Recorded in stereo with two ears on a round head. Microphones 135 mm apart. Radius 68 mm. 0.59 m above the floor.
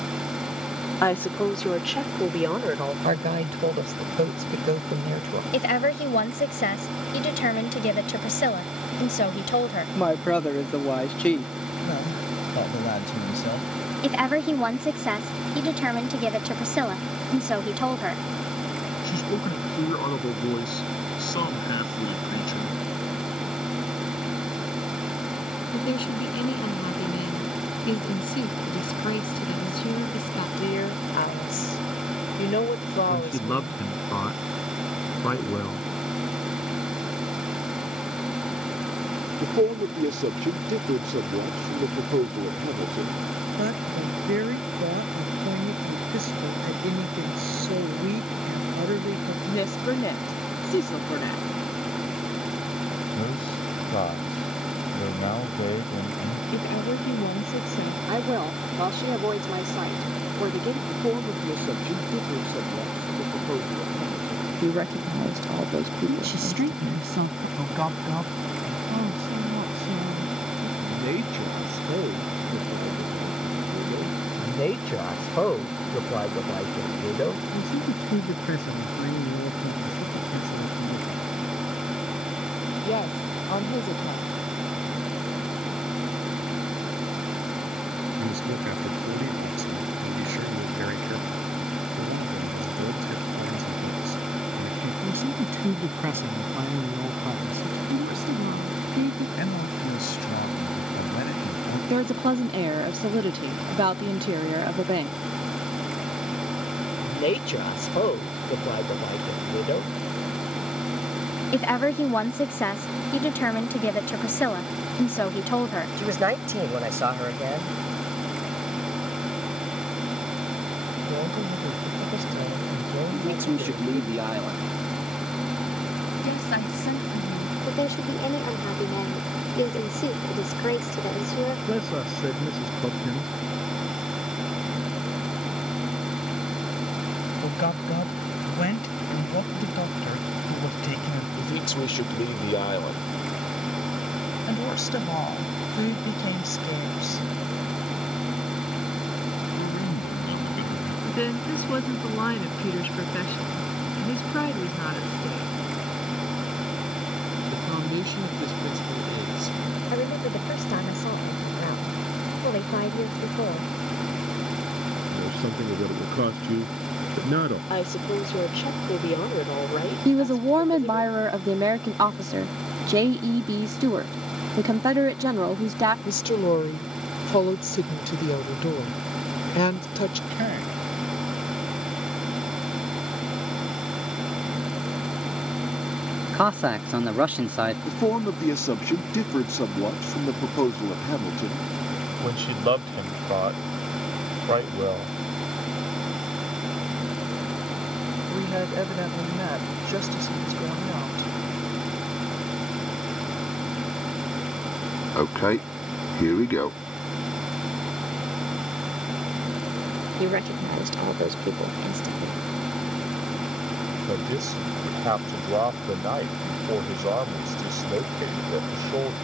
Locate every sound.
1.0 s a woman speaking: 15° left (ahead or behind); by 2.9 s 15° right (ahead or behind)
3.0 s a woman speaking: 55° right (ahead or behind)
5.5 s a woman speaking: 55° left (ahead or behind)
9.9 s a woman speaking: 10° left (ahead or behind)
11.8 s a man speaking: 50° left (ahead or behind)
14.0 s a woman speaking: 5° right (ahead or behind)
19.0 s a man speaking: 30° left (ahead or behind)
25.7 s a woman speaking: 35° left (ahead or behind)
30.6 s a woman speaking: 55° left (ahead or behind)
33.1 s a man speaking: 15° left (ahead or behind)
39.4 s a man speaking: 50° right (ahead or behind)
43.6 s a woman speaking: 70° right (ahead or behind)
49.5 s a woman speaking: 20° left (ahead or behind)
53.1 s a man speaking: 40° left (ahead or behind)
56.5 s a woman speaking: 75° left (ahead or behind)
58.1 s a woman speaking: 30° right (ahead or behind)
60.9 s a man speaking: 15° right (ahead or behind)
64.6 s a woman speaking: 20° right (ahead or behind)
66.1 s a woman speaking: 80° right
67.6 s a man speaking: 5° right (ahead or behind)
68.9 s a woman speaking: 45° right (ahead or behind)
70.8 s a man speaking: 45° right (ahead or behind)
74.4 s a man speaking: 10° left (ahead or behind)
77.5 s a man speaking: 85° left
82.8 s a woman speaking: 35° left (ahead or behind)
88.2 s a man speaking: 85° right
95.0 s a man speaking: 15° right (ahead or behind)
97.9 s a woman speaking: 70° right (ahead or behind)
99.4 s a man speaking: 70° left (ahead or behind)
101.9 s a woman speaking: 30° right (ahead or behind)
107.0 s a man speaking: 40° left (ahead or behind)
111.5 s a woman speaking: 15° left (ahead or behind)
116.0 s a man speaking: 20° right (ahead or behind)
121.1 s a man speaking: 45° right (ahead or behind)
123.1 s a man speaking: 15° right (ahead or behind)
126.2 s a woman speaking: 75° left (ahead or behind)
127.7 s a woman speaking: 20° left (ahead or behind)
131.7 s a man speaking: 5° right (ahead or behind)
137.4 s a man speaking: 55° left (ahead or behind)
141.4 s a man speaking: 35° left (ahead or behind)
144.5 s a woman speaking: 25° left (ahead or behind)
149.5 s a man speaking: 70° left (ahead or behind)
151.1 s a woman speaking: 10° left (ahead or behind)
157.5 s a man speaking: 25° right (ahead or behind)
159.9 s a woman speaking: 65° left (ahead or behind)
165.1 s a man speaking: 70° right (ahead or behind)
167.7 s a woman speaking: 35° left (ahead or behind)
170.1 s a woman speaking: 25° right (ahead or behind)
176.1 s a woman speaking: 35° left (ahead or behind)
180.3 s a man speaking: 55° right (ahead or behind)
186.3 s a man speaking: 10° right (ahead or behind)
187.9 s a man speaking: 15° left (ahead or behind)
192.2 s a man speaking: 30° right (ahead or behind)
198.3 s a woman speaking: 20° right (ahead or behind)
205.2 s a man speaking: 15° left (ahead or behind)
210.2 s a woman speaking: 60° right (ahead or behind)
214.1 s a man speaking: 25° right (ahead or behind)